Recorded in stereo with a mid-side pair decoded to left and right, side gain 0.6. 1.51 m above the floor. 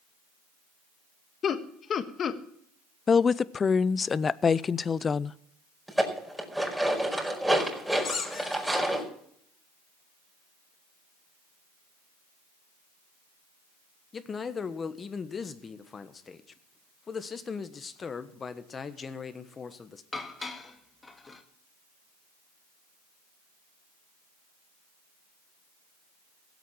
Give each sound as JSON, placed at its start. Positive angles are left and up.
{"t": 1.4, "sound": "laughter", "azimuth_deg": 40, "distance_m": 1.4}
{"t": 3.1, "sound": "a woman speaking", "azimuth_deg": 30, "distance_m": 0.5}
{"t": 5.9, "sound": "dishes clattering", "azimuth_deg": 0, "distance_m": 5.0}
{"t": 8.1, "sound": "a squeak", "azimuth_deg": 45, "distance_m": 3.5}
{"t": 14.1, "sound": "a man speaking", "azimuth_deg": 30, "distance_m": 1.3}
{"t": 20.1, "sound": "dishes clattering", "azimuth_deg": 20, "distance_m": 1.6}